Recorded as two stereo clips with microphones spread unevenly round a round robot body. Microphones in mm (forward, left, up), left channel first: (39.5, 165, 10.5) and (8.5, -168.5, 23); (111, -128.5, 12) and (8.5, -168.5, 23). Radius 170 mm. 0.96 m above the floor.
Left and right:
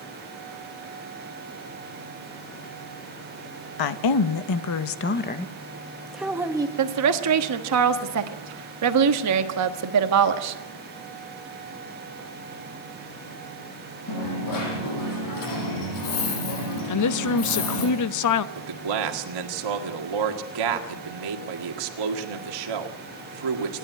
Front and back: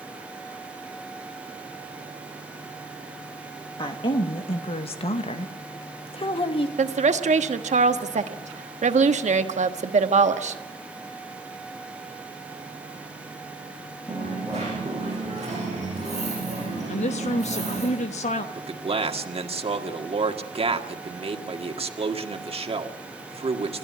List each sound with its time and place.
3.8 s a woman speaking: 80° left, 1.3 m; by 6.7 s 15° right, 1.6 m
6.8 s a woman speaking: 145° right, 1.4 m
14.1 s a dropped coin: 120° left, 7.5 m
16.9 s a woman speaking: 45° left, 1.0 m
18.6 s a man speaking: 120° right, 2 m